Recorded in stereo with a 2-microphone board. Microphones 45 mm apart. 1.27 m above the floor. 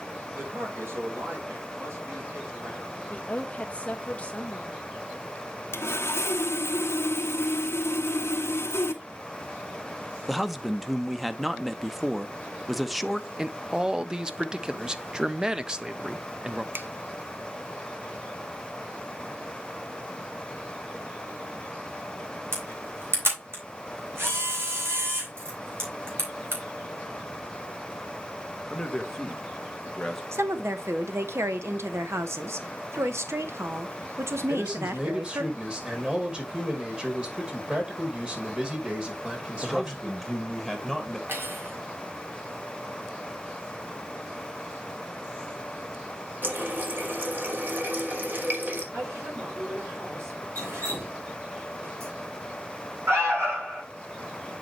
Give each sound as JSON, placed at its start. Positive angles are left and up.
{"t": 0.3, "sound": "a man speaking", "side_deg": -70, "distance_m": 2.0}
{"t": 3.1, "sound": "a woman speaking", "side_deg": 30, "distance_m": 1.2}
{"t": 5.7, "sound": "sawing", "side_deg": 75, "distance_m": 0.9}
{"t": 10.3, "sound": "a man speaking", "side_deg": -5, "distance_m": 0.7}
{"t": 13.4, "sound": "a man speaking", "side_deg": -15, "distance_m": 0.5}
{"t": 16.7, "sound": "a finger snap", "side_deg": -55, "distance_m": 0.7}
{"t": 22.5, "sound": "a camera shutter", "side_deg": -70, "distance_m": 4.0}
{"t": 28.7, "sound": "a man speaking", "side_deg": 10, "distance_m": 1.7}
{"t": 30.3, "sound": "a woman speaking", "side_deg": -90, "distance_m": 0.9}
{"t": 34.5, "sound": "a man speaking", "side_deg": -25, "distance_m": 2.0}
{"t": 39.6, "sound": "a man speaking", "side_deg": -10, "distance_m": 1.3}
{"t": 41.3, "sound": "cutlery clinking", "side_deg": -60, "distance_m": 2.0}
{"t": 46.4, "sound": "a running tap", "side_deg": -45, "distance_m": 1.3}
{"t": 48.9, "sound": "a woman speaking", "side_deg": -80, "distance_m": 5.5}
{"t": 50.5, "sound": "dripping", "side_deg": -75, "distance_m": 3.5}
{"t": 53.1, "sound": "an alarm", "side_deg": -75, "distance_m": 3.5}